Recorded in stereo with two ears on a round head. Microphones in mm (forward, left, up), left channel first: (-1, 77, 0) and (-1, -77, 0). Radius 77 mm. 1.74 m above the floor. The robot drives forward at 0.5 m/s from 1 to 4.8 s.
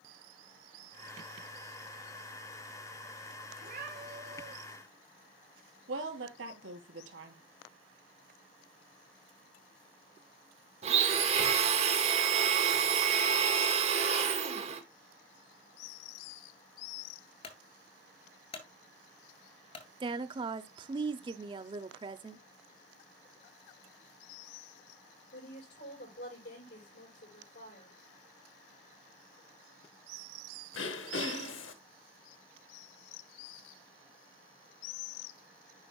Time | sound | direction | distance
3.6 | a cat meowing | 60° right (ahead or behind) | 2.5 m
5.9 | a woman speaking | 80° right | 3 m
10.8 | a blender | 40° right (ahead or behind) | 1.7 m
17.4 | a clunk | 35° left (ahead or behind) | 1.9 m
20.0 | a woman speaking | 30° right (ahead or behind) | 0.7 m
25.3 | a woman speaking | 65° left (ahead or behind) | 6.5 m
30.7 | throat clearing | 85° left | 1.3 m